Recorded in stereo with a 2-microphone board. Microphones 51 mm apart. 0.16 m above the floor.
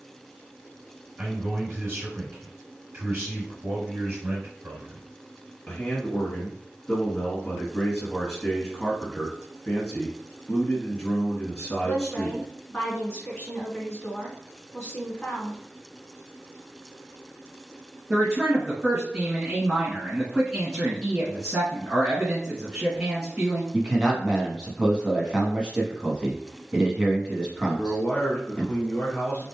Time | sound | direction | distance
1.2 | a man speaking | 45° right (ahead or behind) | 2 m
5.7 | a man speaking | 10° left (ahead or behind) | 1.9 m
11.8 | a woman speaking | 20° left (ahead or behind) | 1.8 m
18.1 | a woman speaking | 10° right (ahead or behind) | 1.7 m
23.7 | a man speaking | 15° right (ahead or behind) | 1.0 m
27.7 | a man speaking | 30° left (ahead or behind) | 1.6 m